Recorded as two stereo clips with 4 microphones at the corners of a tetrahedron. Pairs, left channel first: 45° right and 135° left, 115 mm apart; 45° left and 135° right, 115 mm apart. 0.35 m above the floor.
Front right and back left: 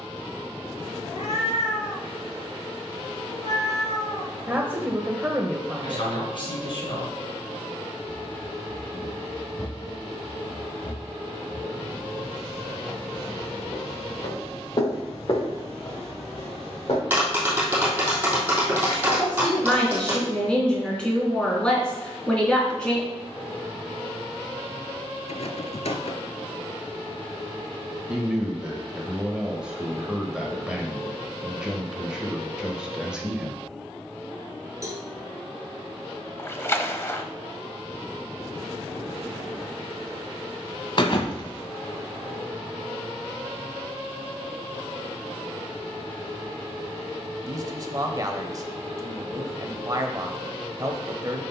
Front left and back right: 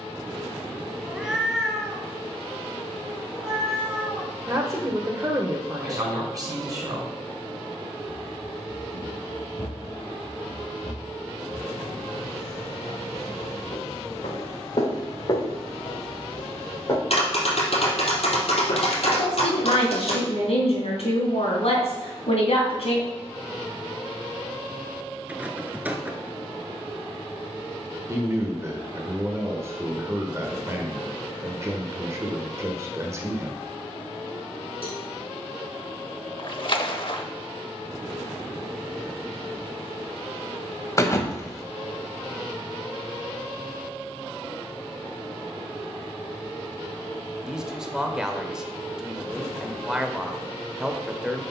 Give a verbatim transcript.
Perhaps if you look at her in the aquarium. I shall not proceed to show. You could mind just shooting an engine or two, more or less, when you got the chance. He knew that everyone else who had heard that bang had jumped for sure, just as he had. These two small galleries between the roof and the choir loft held the third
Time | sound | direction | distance
1.0 | a cat meowing | 50° right | 1.1 m
4.5 | a woman speaking | 170° right | 0.9 m
5.8 | a man speaking | 80° right | 4 m
8.1 | running footsteps | 65° left | 1.2 m
11.7 | footsteps | 40° left | 2 m
17.1 | tapping | 65° left | 3 m
19.2 | a woman speaking | 35° left | 3.5 m
25.3 | a rattle | 60° right | 0.9 m
28.1 | a man speaking | 155° right | 1.3 m
34.8 | a cowbell | 75° left | 1.8 m
36.4 | a splash | 15° left | 0.8 m
41.0 | a thud | 15° right | 1.1 m
47.5 | a man speaking | 145° left | 1.0 m